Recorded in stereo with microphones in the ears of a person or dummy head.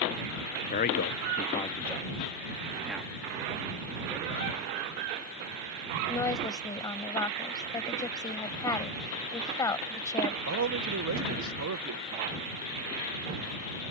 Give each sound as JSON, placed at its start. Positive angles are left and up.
{"t": 0.7, "sound": "a man speaking", "side_deg": 45}
{"t": 6.1, "sound": "a woman speaking", "side_deg": 25}
{"t": 10.5, "sound": "a man speaking", "side_deg": -70}